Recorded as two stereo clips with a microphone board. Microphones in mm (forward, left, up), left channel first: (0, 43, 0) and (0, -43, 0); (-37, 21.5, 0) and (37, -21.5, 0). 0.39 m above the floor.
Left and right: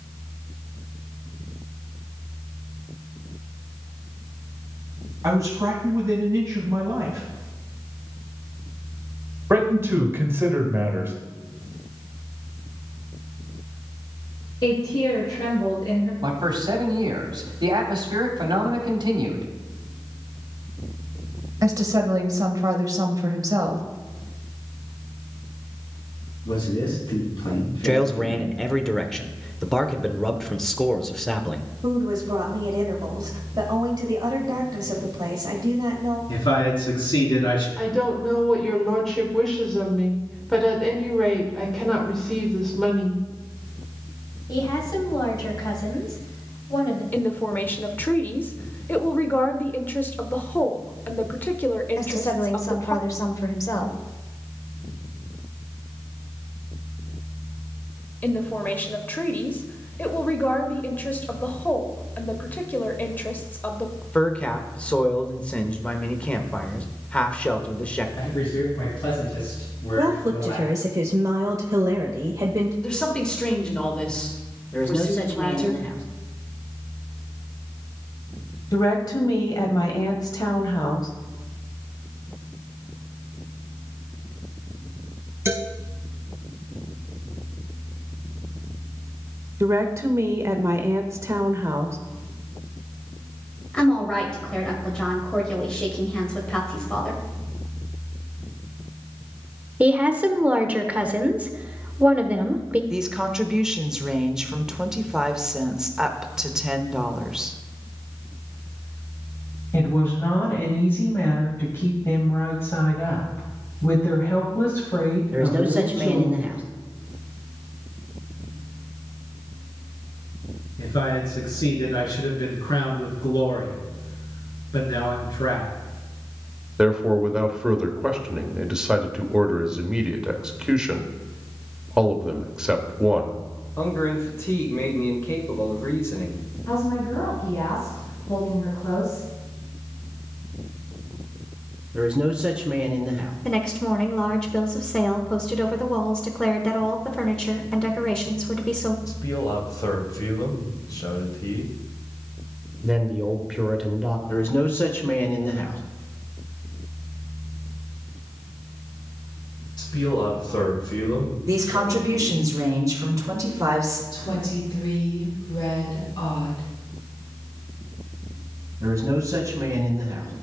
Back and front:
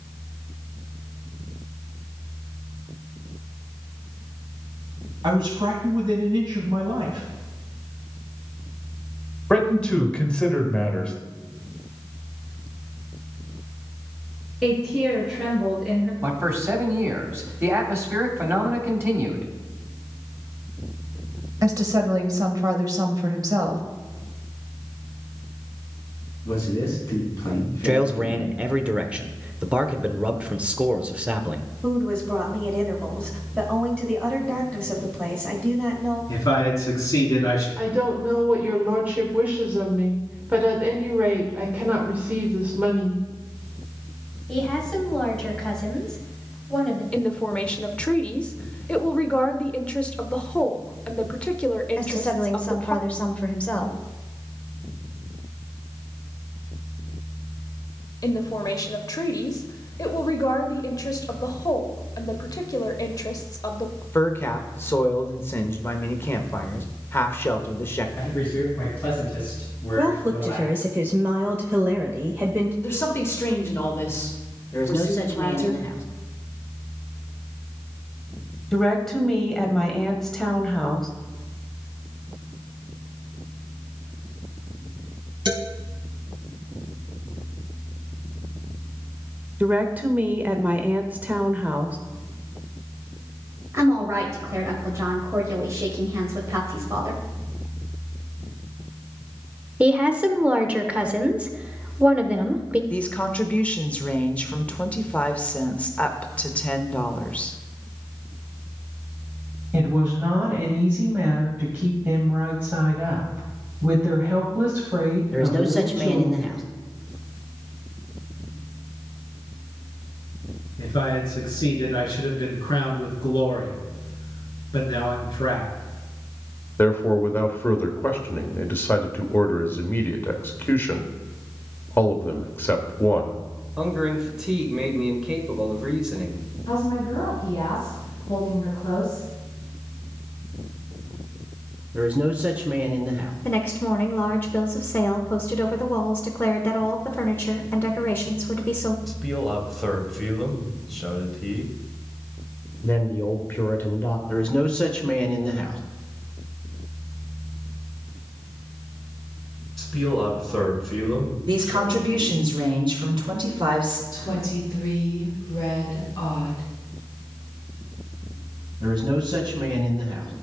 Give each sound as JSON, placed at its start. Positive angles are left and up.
{"t": 5.2, "sound": "a man speaking", "azimuth_deg": -45, "distance_m": 3.0}
{"t": 9.5, "sound": "a man speaking", "azimuth_deg": -135, "distance_m": 1.6}
{"t": 14.6, "sound": "a woman speaking", "azimuth_deg": 65, "distance_m": 4.0}
{"t": 16.2, "sound": "a man speaking", "azimuth_deg": -85, "distance_m": 2.0}
{"t": 21.6, "sound": "a woman speaking", "azimuth_deg": -60, "distance_m": 1.4}
{"t": 26.4, "sound": "a man speaking", "azimuth_deg": 95, "distance_m": 4.0}
{"t": 27.8, "sound": "a man speaking", "azimuth_deg": 15, "distance_m": 0.8}
{"t": 31.8, "sound": "a woman speaking", "azimuth_deg": -90, "distance_m": 1.7}
{"t": 36.3, "sound": "a man speaking", "azimuth_deg": 100, "distance_m": 3.5}
{"t": 37.8, "sound": "a woman speaking", "azimuth_deg": 10, "distance_m": 1.4}
{"t": 44.5, "sound": "a woman speaking", "azimuth_deg": 65, "distance_m": 2.5}
{"t": 47.1, "sound": "a woman speaking", "azimuth_deg": 95, "distance_m": 0.8}
{"t": 52.0, "sound": "a woman speaking", "azimuth_deg": 85, "distance_m": 1.1}
{"t": 58.2, "sound": "a woman speaking", "azimuth_deg": 150, "distance_m": 1.2}
{"t": 64.0, "sound": "a man speaking", "azimuth_deg": 145, "distance_m": 1.0}
{"t": 68.2, "sound": "a man speaking", "azimuth_deg": 85, "distance_m": 4.0}
{"t": 70.0, "sound": "a woman speaking", "azimuth_deg": -80, "distance_m": 1.0}
{"t": 72.8, "sound": "a woman speaking", "azimuth_deg": 155, "distance_m": 1.4}
{"t": 74.7, "sound": "a man speaking", "azimuth_deg": 125, "distance_m": 1.1}
{"t": 78.7, "sound": "a woman speaking", "azimuth_deg": 65, "distance_m": 1.8}
{"t": 85.5, "sound": "a man speaking", "azimuth_deg": -30, "distance_m": 3.5}
{"t": 89.6, "sound": "a woman speaking", "azimuth_deg": -85, "distance_m": 1.0}
{"t": 93.7, "sound": "a woman speaking", "azimuth_deg": 15, "distance_m": 1.8}
{"t": 99.8, "sound": "a woman speaking", "azimuth_deg": -60, "distance_m": 0.8}
{"t": 102.9, "sound": "a woman speaking", "azimuth_deg": -165, "distance_m": 0.8}
{"t": 109.7, "sound": "a woman speaking", "azimuth_deg": 35, "distance_m": 1.8}
{"t": 115.3, "sound": "a man speaking", "azimuth_deg": -115, "distance_m": 1.4}
{"t": 120.8, "sound": "a man speaking", "azimuth_deg": 120, "distance_m": 4.5}
{"t": 126.8, "sound": "a man speaking", "azimuth_deg": -165, "distance_m": 1.0}
{"t": 133.8, "sound": "a man speaking", "azimuth_deg": 50, "distance_m": 1.7}
{"t": 136.7, "sound": "a woman speaking", "azimuth_deg": 135, "distance_m": 2.5}
{"t": 141.9, "sound": "a man speaking", "azimuth_deg": -40, "distance_m": 0.8}
{"t": 143.4, "sound": "a woman speaking", "azimuth_deg": 155, "distance_m": 0.8}
{"t": 149.1, "sound": "a man speaking", "azimuth_deg": 60, "distance_m": 1.7}
{"t": 152.8, "sound": "a man speaking", "azimuth_deg": -175, "distance_m": 1.2}
{"t": 154.3, "sound": "a man speaking", "azimuth_deg": 90, "distance_m": 1.2}
{"t": 159.8, "sound": "a man speaking", "azimuth_deg": 65, "distance_m": 4.5}
{"t": 161.5, "sound": "a woman speaking", "azimuth_deg": -45, "distance_m": 3.5}
{"t": 164.1, "sound": "a woman speaking", "azimuth_deg": 105, "distance_m": 4.5}
{"t": 168.8, "sound": "a man speaking", "azimuth_deg": -40, "distance_m": 3.0}